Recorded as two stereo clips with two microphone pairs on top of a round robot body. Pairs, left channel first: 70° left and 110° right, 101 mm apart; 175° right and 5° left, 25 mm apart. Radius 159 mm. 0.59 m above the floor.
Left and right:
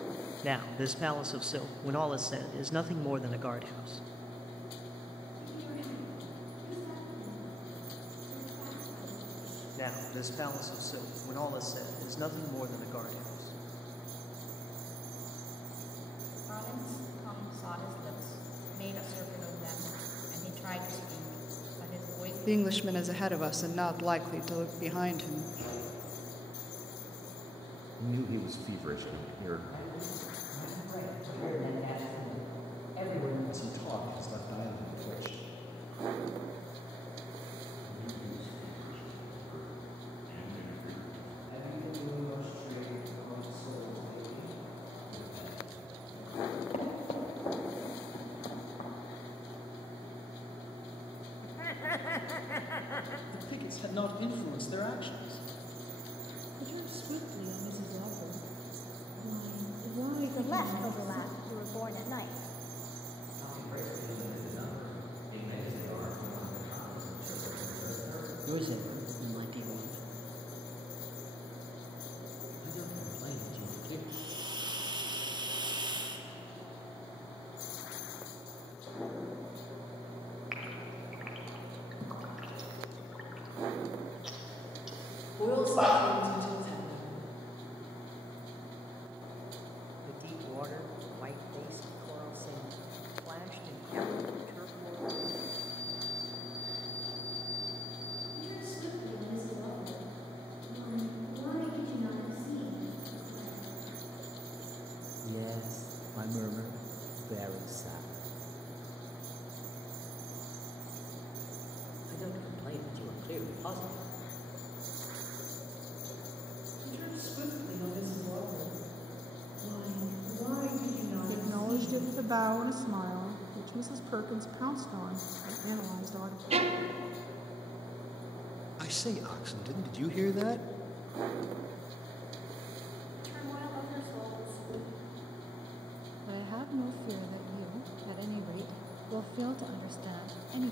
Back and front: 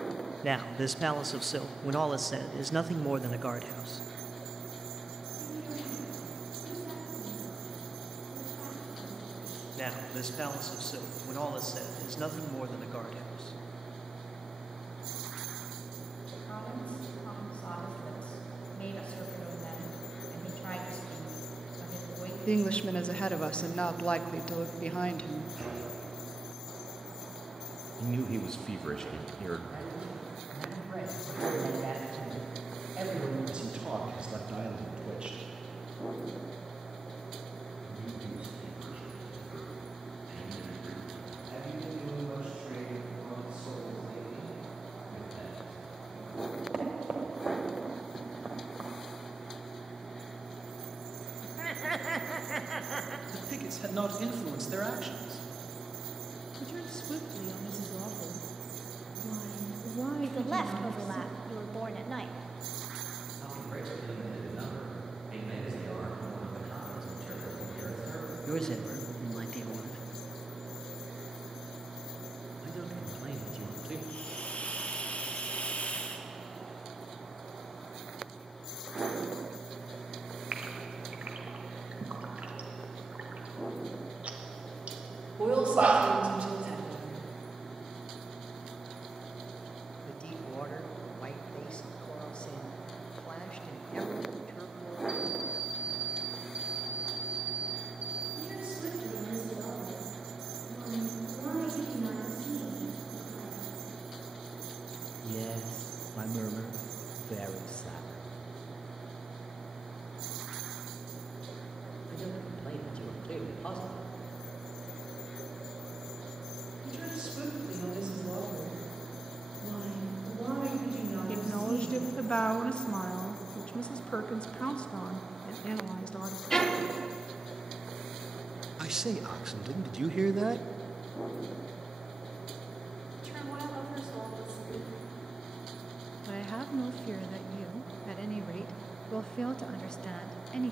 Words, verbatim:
Now, this palace of silk, when all is said, is nothing more than a guardhouse. Now, this palace of silk, when all is said, is nothing more than a guardhouse. The Commons publicized this, made us circle of men, and he tried to speak, but his voice... The Englishman is ahead of us and not likely to look behind him. He knew he was feverish and irritable. Everyone lets him talk, his left eyelid twitched. Have you been doing much trading among souls lately? The pickets had not influenced their actions. He turned swiftly on Missus Lawford. Why? Why the left overlap? You were born at night. Yours ever, my dear wife. I don't complain that you are too. Boil sausages until tender. The deep water, white face of coral sand, flashed in emerald turquoise. Yes, I murmured, very sad. I don't complain that you are clearly puzzled. He turned swiftly on Missus Lawford. Why, why did you not? He acknowledged it with a bow and a smile, which Missus Perkins pounced on and analyzed audibly. I say, Oxenden, did you hear that? I have no fear that you, at any rate, will fail to understand any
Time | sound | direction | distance
0.4 | a man speaking | 15° right | 0.6 m
5.4 | a woman speaking | 10° right | 5.5 m
9.8 | a man speaking | 120° left | 1.2 m
16.5 | a woman speaking | 150° left | 2 m
22.5 | a woman speaking | 150° left | 0.7 m
25.6 | a thud | 80° right | 6 m
28.0 | a man speaking | 90° right | 0.9 m
29.7 | a man speaking | 45° left | 5 m
33.5 | a man speaking | 20° left | 1.4 m
37.8 | a man speaking | 10° right | 5.5 m
41.5 | a man speaking | 35° left | 4.5 m
46.4 | knocking | 55° left | 2 m
51.4 | laughter | 75° left | 1.3 m
53.3 | a man speaking | 75° left | 1.6 m
56.6 | a woman speaking | 105° right | 0.9 m
60.2 | a woman speaking | 95° left | 1.3 m
63.4 | a man speaking | 50° right | 4.5 m
68.5 | a man speaking | 90° right | 1.3 m
72.6 | a man speaking | 50° left | 2 m
74.1 | a hiss | 150° right | 1.3 m
80.5 | a gasp | 25° right | 1.2 m
85.4 | a woman speaking | 5° left | 2.5 m
90.0 | a man speaking | 170° right | 1.3 m
95.1 | an alarm clock | 20° left | 5 m
98.3 | a woman speaking | 5° right | 6 m
105.2 | a man speaking | 145° right | 0.8 m
112.1 | a man speaking | 135° left | 2 m
116.8 | a woman speaking | 35° right | 3.5 m
121.3 | a woman speaking | 140° right | 0.9 m
126.5 | a violin | 95° right | 0.7 m
128.8 | a man speaking | 5° right | 0.7 m
133.2 | a woman speaking | 35° right | 2.5 m
134.7 | tapping | 150° right | 1.3 m
136.3 | a woman speaking | 105° right | 0.7 m